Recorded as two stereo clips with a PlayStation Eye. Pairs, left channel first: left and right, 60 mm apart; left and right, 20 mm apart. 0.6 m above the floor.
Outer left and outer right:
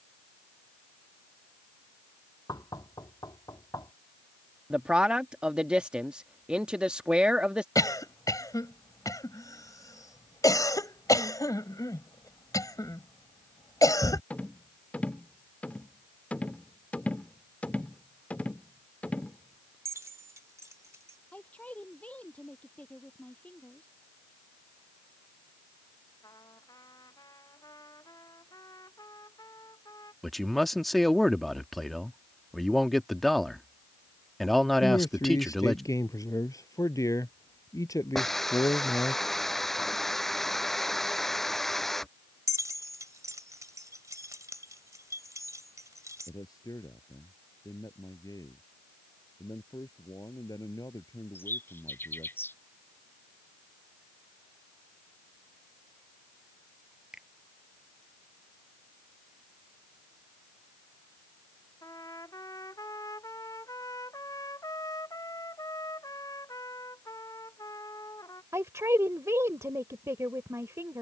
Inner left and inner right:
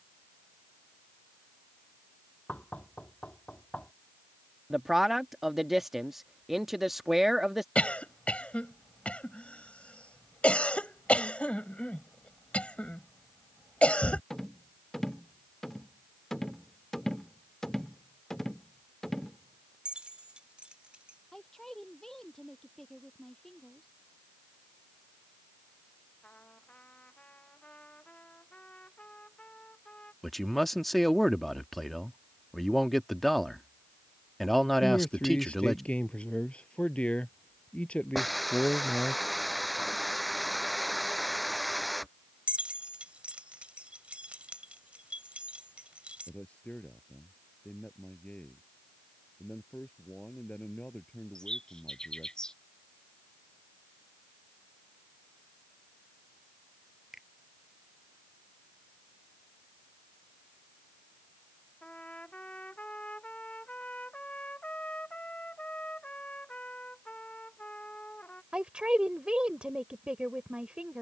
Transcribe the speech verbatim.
The product of the distance into the square of the I've tried in vain to make it bigger with my fingers. But you mustn't say a word about it, Plato, or you won't get the dollar. And I'll not ask the teacher to let you... game preserves for deer, each at least four miles. As I stared at them, they met my gaze. And then first one and then another turned away from my direction. I've tried in vain to make it bigger with my fingers.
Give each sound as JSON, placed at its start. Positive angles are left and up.
{"t": 2.5, "sound": "knocking", "side_deg": 80}
{"t": 4.7, "sound": "a man speaking", "side_deg": -15}
{"t": 7.8, "sound": "a cough", "side_deg": 70}
{"t": 14.3, "sound": "a rattle", "side_deg": 25}
{"t": 19.9, "sound": "keys jangling", "side_deg": -50}
{"t": 21.3, "sound": "a man speaking", "side_deg": 20}
{"t": 26.2, "sound": "a trumpet", "side_deg": 80}
{"t": 30.2, "sound": "a man speaking", "side_deg": 5}
{"t": 34.8, "sound": "a man speaking", "side_deg": 65}
{"t": 38.1, "sound": "a hiss", "side_deg": 5}
{"t": 42.5, "sound": "keys jangling", "side_deg": -60}
{"t": 46.3, "sound": "a man speaking", "side_deg": 80}
{"t": 51.4, "sound": "a bird", "side_deg": 35}
{"t": 57.1, "sound": "a finger snap", "side_deg": -10}
{"t": 61.8, "sound": "a trumpet", "side_deg": 70}
{"t": 68.5, "sound": "a man speaking", "side_deg": -55}